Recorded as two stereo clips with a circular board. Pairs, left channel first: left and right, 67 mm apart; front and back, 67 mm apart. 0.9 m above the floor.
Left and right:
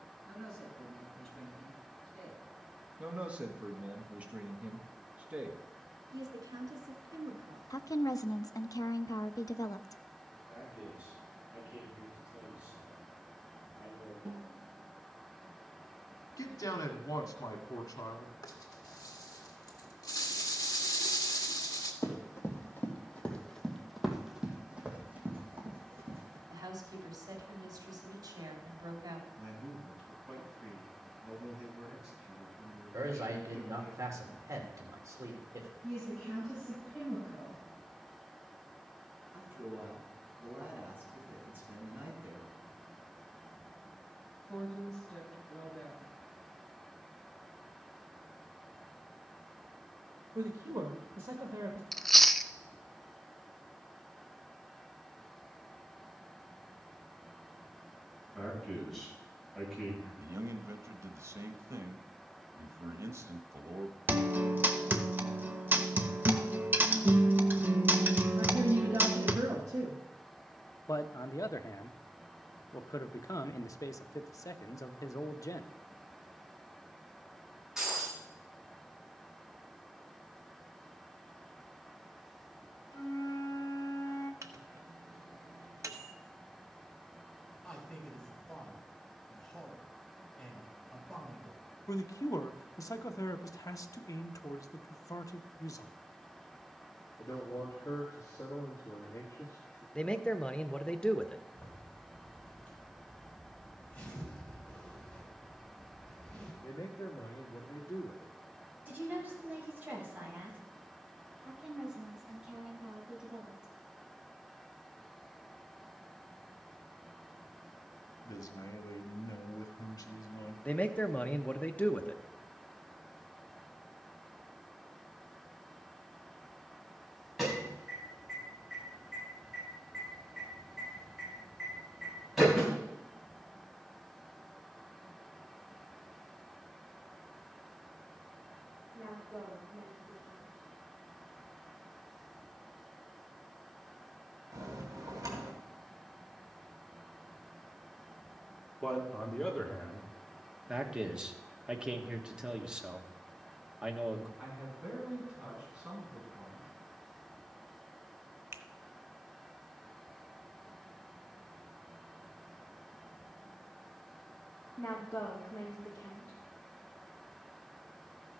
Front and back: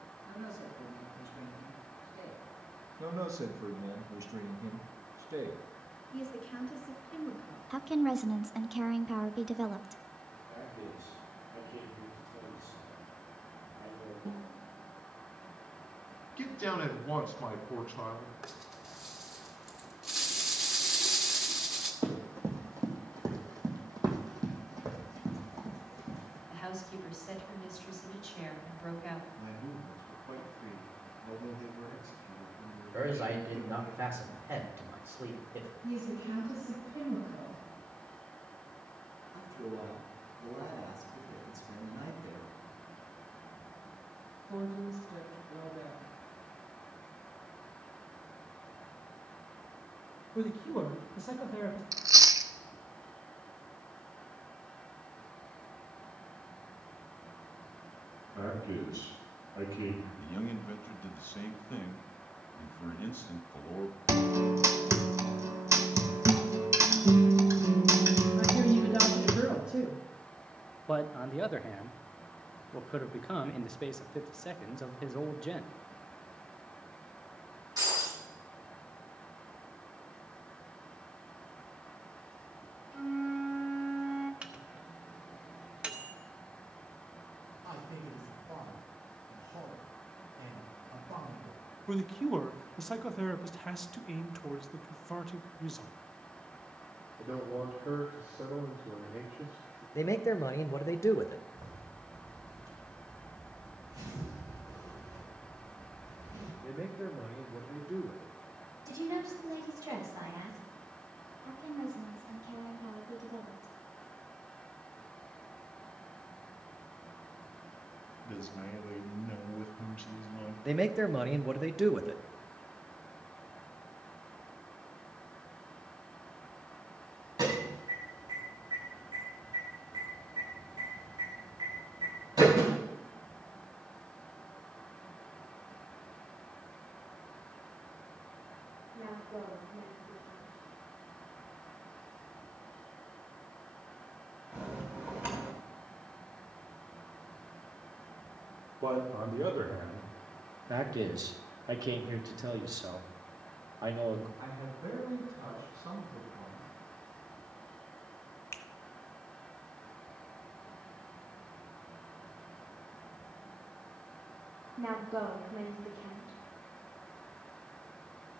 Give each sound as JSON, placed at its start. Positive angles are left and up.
{"t": 0.2, "sound": "a man speaking", "azimuth_deg": 175, "distance_m": 7.5}
{"t": 3.0, "sound": "a man speaking", "azimuth_deg": -155, "distance_m": 1.4}
{"t": 6.1, "sound": "a woman speaking", "azimuth_deg": -80, "distance_m": 2.5}
{"t": 7.7, "sound": "a woman speaking", "azimuth_deg": 95, "distance_m": 0.5}
{"t": 10.5, "sound": "a man speaking", "azimuth_deg": -155, "distance_m": 7.0}
{"t": 14.2, "sound": "a snare drum", "azimuth_deg": -160, "distance_m": 5.5}
{"t": 16.4, "sound": "a man speaking", "azimuth_deg": 70, "distance_m": 1.6}
{"t": 18.4, "sound": "a rattle", "azimuth_deg": 95, "distance_m": 1.6}
{"t": 22.0, "sound": "running footsteps", "azimuth_deg": 125, "distance_m": 2.0}
{"t": 26.5, "sound": "a woman speaking", "azimuth_deg": -90, "distance_m": 3.0}
{"t": 29.4, "sound": "a man speaking", "azimuth_deg": -175, "distance_m": 7.5}
{"t": 32.9, "sound": "a man speaking", "azimuth_deg": -125, "distance_m": 2.5}
{"t": 35.8, "sound": "a woman speaking", "azimuth_deg": 180, "distance_m": 6.0}
{"t": 39.3, "sound": "a man speaking", "azimuth_deg": -155, "distance_m": 6.5}
{"t": 44.5, "sound": "a woman speaking", "azimuth_deg": 175, "distance_m": 6.0}
{"t": 50.4, "sound": "a man speaking", "azimuth_deg": -75, "distance_m": 1.3}
{"t": 51.9, "sound": "chewing", "azimuth_deg": 175, "distance_m": 0.5}
{"t": 58.3, "sound": "a man speaking", "azimuth_deg": 175, "distance_m": 6.0}
{"t": 60.2, "sound": "a man speaking", "azimuth_deg": -55, "distance_m": 1.0}
{"t": 64.1, "sound": "a guitar", "azimuth_deg": -145, "distance_m": 1.0}
{"t": 68.4, "sound": "a woman speaking", "azimuth_deg": -105, "distance_m": 1.6}
{"t": 70.9, "sound": "a man speaking", "azimuth_deg": 80, "distance_m": 0.7}
{"t": 77.8, "sound": "breaking glass", "azimuth_deg": -175, "distance_m": 5.5}
{"t": 82.9, "sound": "a flute", "azimuth_deg": 105, "distance_m": 1.9}
{"t": 84.4, "sound": "a microwave", "azimuth_deg": -110, "distance_m": 0.8}
{"t": 87.6, "sound": "a man speaking", "azimuth_deg": 170, "distance_m": 4.0}
{"t": 91.9, "sound": "a man speaking", "azimuth_deg": 85, "distance_m": 0.8}
{"t": 97.2, "sound": "a man speaking", "azimuth_deg": 125, "distance_m": 1.8}
{"t": 100.0, "sound": "a man speaking", "azimuth_deg": 20, "distance_m": 0.6}
{"t": 101.5, "sound": "a zipper", "azimuth_deg": 165, "distance_m": 5.0}
{"t": 106.6, "sound": "a man speaking", "azimuth_deg": 110, "distance_m": 1.3}
{"t": 108.8, "sound": "a woman speaking", "azimuth_deg": -155, "distance_m": 5.0}
{"t": 111.4, "sound": "a woman speaking", "azimuth_deg": -170, "distance_m": 4.0}
{"t": 118.2, "sound": "a man speaking", "azimuth_deg": 75, "distance_m": 1.4}
{"t": 120.7, "sound": "a man speaking", "azimuth_deg": 105, "distance_m": 0.7}
{"t": 127.4, "sound": "an alarm", "azimuth_deg": 180, "distance_m": 7.0}
{"t": 132.6, "sound": "a thud", "azimuth_deg": 180, "distance_m": 7.0}
{"t": 138.9, "sound": "a woman speaking", "azimuth_deg": -170, "distance_m": 3.5}
{"t": 144.5, "sound": "a bell", "azimuth_deg": -120, "distance_m": 3.0}
{"t": 148.8, "sound": "a man speaking", "azimuth_deg": 170, "distance_m": 2.0}
{"t": 150.7, "sound": "a man speaking", "azimuth_deg": -170, "distance_m": 1.5}
{"t": 154.4, "sound": "a man speaking", "azimuth_deg": -170, "distance_m": 7.5}
{"t": 158.5, "sound": "a finger snap", "azimuth_deg": -50, "distance_m": 0.8}
{"t": 164.8, "sound": "a woman speaking", "azimuth_deg": 145, "distance_m": 2.0}